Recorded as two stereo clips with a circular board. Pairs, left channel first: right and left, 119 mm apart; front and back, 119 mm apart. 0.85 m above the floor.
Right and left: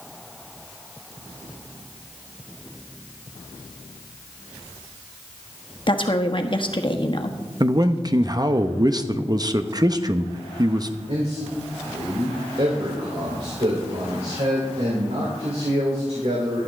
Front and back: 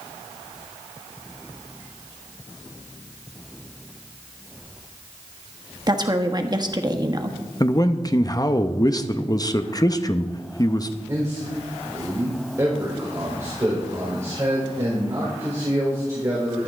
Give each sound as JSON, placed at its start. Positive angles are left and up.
{"t": 5.9, "sound": "a woman speaking", "azimuth_deg": -130, "distance_m": 1.2}
{"t": 7.6, "sound": "a man speaking", "azimuth_deg": 45, "distance_m": 0.9}
{"t": 11.1, "sound": "a man speaking", "azimuth_deg": 115, "distance_m": 3.5}